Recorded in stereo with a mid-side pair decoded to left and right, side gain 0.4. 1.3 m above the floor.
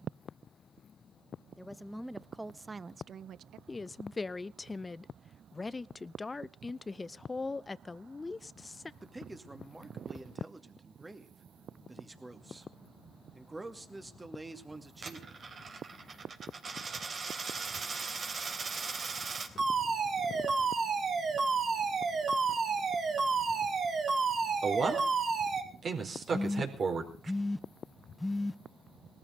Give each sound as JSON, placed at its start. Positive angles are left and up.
{"t": 1.6, "sound": "a woman speaking", "azimuth_deg": 15, "distance_m": 1.1}
{"t": 3.7, "sound": "a woman speaking", "azimuth_deg": 30, "distance_m": 0.7}
{"t": 9.0, "sound": "a man speaking", "azimuth_deg": -15, "distance_m": 2.5}
{"t": 15.0, "sound": "a dropped coin", "azimuth_deg": -45, "distance_m": 3.5}
{"t": 19.6, "sound": "a fire alarm", "azimuth_deg": -55, "distance_m": 4.5}
{"t": 24.6, "sound": "a man speaking", "azimuth_deg": -50, "distance_m": 4.5}
{"t": 26.3, "sound": "a phone buzzing", "azimuth_deg": 20, "distance_m": 1.2}